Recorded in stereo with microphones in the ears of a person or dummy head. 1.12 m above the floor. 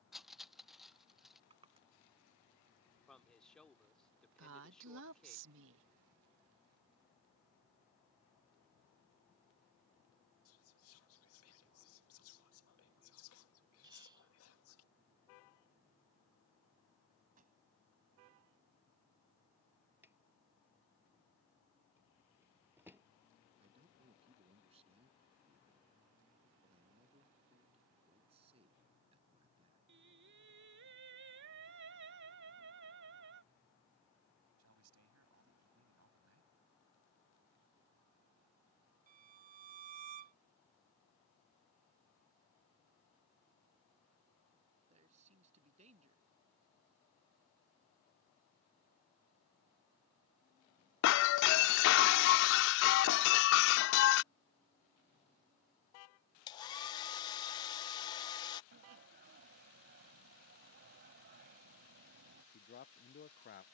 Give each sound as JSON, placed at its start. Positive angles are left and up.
{"t": 0.1, "sound": "cutlery clinking", "side_deg": -5}
{"t": 1.5, "sound": "crushing", "side_deg": -35}
{"t": 3.1, "sound": "a man speaking", "side_deg": 0}
{"t": 4.4, "sound": "a woman speaking", "side_deg": -60}
{"t": 10.4, "sound": "whispering", "side_deg": 75}
{"t": 13.8, "sound": "whispering", "side_deg": -15}
{"t": 17.4, "sound": "a pop", "side_deg": -45}
{"t": 20.0, "sound": "a drawer", "side_deg": -10}
{"t": 23.6, "sound": "a man speaking", "side_deg": -30}
{"t": 29.9, "sound": "singing", "side_deg": -65}
{"t": 34.6, "sound": "a man speaking", "side_deg": -90}
{"t": 39.1, "sound": "a violin", "side_deg": -45}
{"t": 44.9, "sound": "a man speaking", "side_deg": -35}
{"t": 51.0, "sound": "breaking glass", "side_deg": 65}
{"t": 56.5, "sound": "a hair dryer", "side_deg": 25}
{"t": 58.7, "sound": "a sliding door", "side_deg": -45}
{"t": 62.5, "sound": "a man speaking", "side_deg": 40}